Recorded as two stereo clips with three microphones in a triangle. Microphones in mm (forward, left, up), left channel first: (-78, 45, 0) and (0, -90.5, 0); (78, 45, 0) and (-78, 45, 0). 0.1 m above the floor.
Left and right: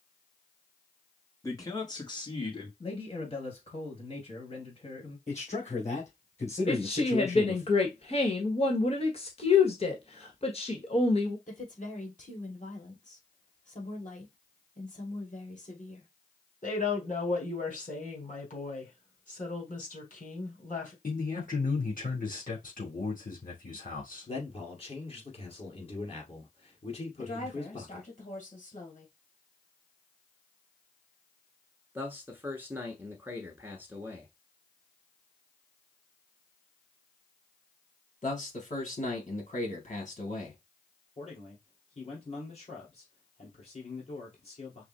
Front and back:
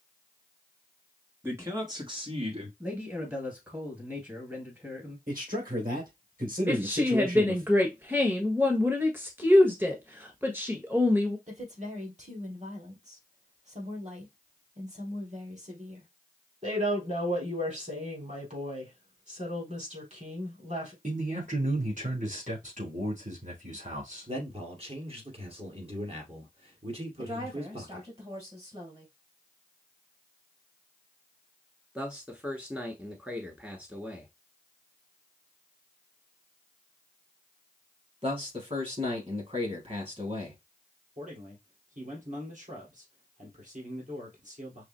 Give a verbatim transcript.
They cannot succeed in... Lady Arabella's cold nature rendered her... It struck her that, considering if the situation... If she had been in great pain, one would have excused it, but she only... The fits varied, too, in violence. Some were light, and some were very severe. They don't know what you are saying, my boy, said old Mister King, laughing. In the afternoon, he turned his steps towards his nephew's house. Then Paul changed the castle into an apple, which he put into his pocket. The driver started the horses slowly. Thus the first night in the crater passed away. Thus the first night in the crater passed away. Accordingly, he went among the shrubs, and perceiving the door concealed behind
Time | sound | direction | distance
1.4 | a man speaking | 130° left | 1.3 m
2.8 | a man speaking | 115° left | 1.9 m
5.3 | a man speaking | 160° left | 3.5 m
6.7 | a woman speaking | 110° left | 1.4 m
11.5 | a woman speaking | 145° left | 2.5 m
16.6 | a woman speaking | 145° left | 3.5 m
21.0 | a man speaking | 145° left | 3.5 m
24.3 | a man speaking | 150° left | 2 m
27.2 | a woman speaking | 140° left | 2.5 m
31.9 | a man speaking | 110° right | 1.1 m
38.2 | a man speaking | 140° left | 3 m
41.2 | a man speaking | 160° left | 2.5 m